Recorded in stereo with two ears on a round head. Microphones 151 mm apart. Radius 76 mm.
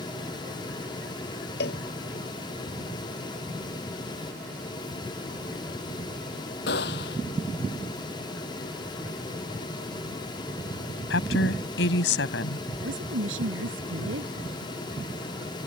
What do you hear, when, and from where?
1.6 s a cowbell: 65° left (ahead or behind)
6.7 s a gunshot: 65° left (ahead or behind)
11.1 s a woman speaking: 80° left
12.8 s a woman speaking: 85° right